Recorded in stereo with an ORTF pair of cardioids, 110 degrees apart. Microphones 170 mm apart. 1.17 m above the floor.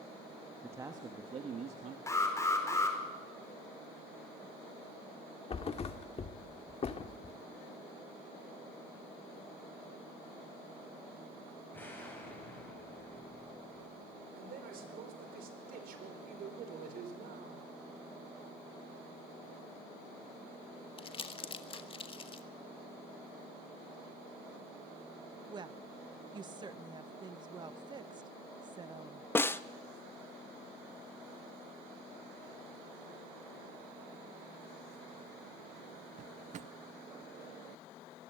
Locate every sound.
0.6 s a man speaking: 10° right, 1.4 m; by 2.0 s 45° right, 2 m
2.1 s an alarm: 15° left, 5 m
5.5 s a thud: 35° left, 1.6 m
11.7 s an explosion: 10° left, 9 m
14.4 s a man speaking: 60° right, 5 m
21.0 s crumpling: 30° left, 1.8 m
25.5 s a woman speaking: 25° right, 1.0 m
29.4 s a snare drum: 15° left, 0.7 m
36.2 s a drawer: 50° right, 0.8 m